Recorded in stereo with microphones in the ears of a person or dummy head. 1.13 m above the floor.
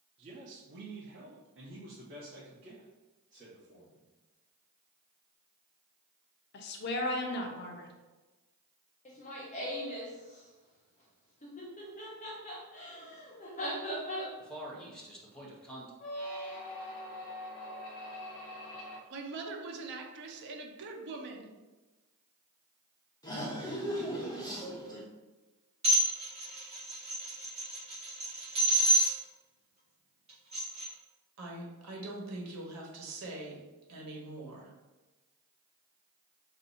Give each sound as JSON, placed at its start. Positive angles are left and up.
{"t": 0.2, "sound": "a man speaking", "side_deg": -30, "distance_m": 0.8}
{"t": 6.5, "sound": "a woman speaking", "side_deg": 50, "distance_m": 0.6}
{"t": 9.1, "sound": "laughter", "side_deg": 30, "distance_m": 0.9}
{"t": 14.4, "sound": "a man speaking", "side_deg": 0, "distance_m": 0.8}
{"t": 16.0, "sound": "a squeak", "side_deg": 30, "distance_m": 0.6}
{"t": 19.1, "sound": "a woman speaking", "side_deg": -60, "distance_m": 0.8}
{"t": 23.2, "sound": "laughter", "side_deg": 15, "distance_m": 0.8}
{"t": 25.8, "sound": "dishes clattering", "side_deg": -30, "distance_m": 1.6}
{"t": 31.4, "sound": "a woman speaking", "side_deg": -90, "distance_m": 1.3}